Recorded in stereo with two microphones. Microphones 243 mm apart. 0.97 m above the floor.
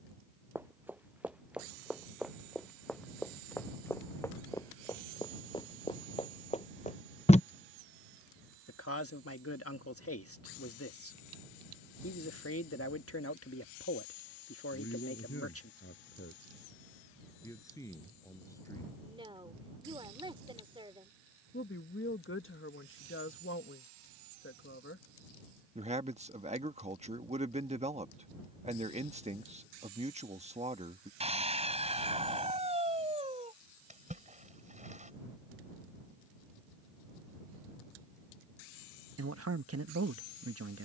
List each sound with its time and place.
0.6 s running footsteps: 10° right (ahead or behind); by 7.0 s 30° left (ahead or behind)
7.3 s tape being pulled: 25° left (ahead or behind)
8.7 s a man speaking: 70° left (ahead or behind)
14.7 s a man speaking: 55° left (ahead or behind)
17.4 s a man speaking: 15° left (ahead or behind)
19.0 s a woman speaking: 20° right (ahead or behind)
21.5 s a woman speaking: 55° left (ahead or behind)
25.8 s a man speaking: 25° right (ahead or behind)
31.2 s a scream: 25° right (ahead or behind)
33.9 s a splash: 30° right (ahead or behind)
39.2 s a man speaking: 75° right (ahead or behind)